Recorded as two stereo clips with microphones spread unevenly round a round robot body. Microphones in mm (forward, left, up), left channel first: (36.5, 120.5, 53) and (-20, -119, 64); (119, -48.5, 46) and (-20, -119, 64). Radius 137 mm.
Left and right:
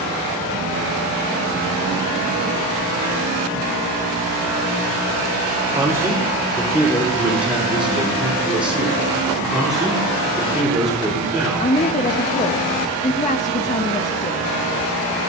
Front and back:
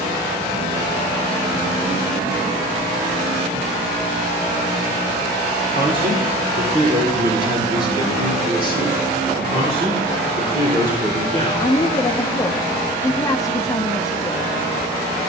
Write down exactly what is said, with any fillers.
Honestly, the three of those would attend this event to see. Honestly, the three of those would down. I knew they'd have a hope, and perhaps you could tell me what to do.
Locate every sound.
5.8 s a man speaking: 175° right, 1.8 m; by 7.0 s 155° left, 2 m
7.2 s a man speaking: 170° left, 7 m
9.5 s a man speaking: 170° left, 4.5 m
11.6 s a woman speaking: 60° left, 0.8 m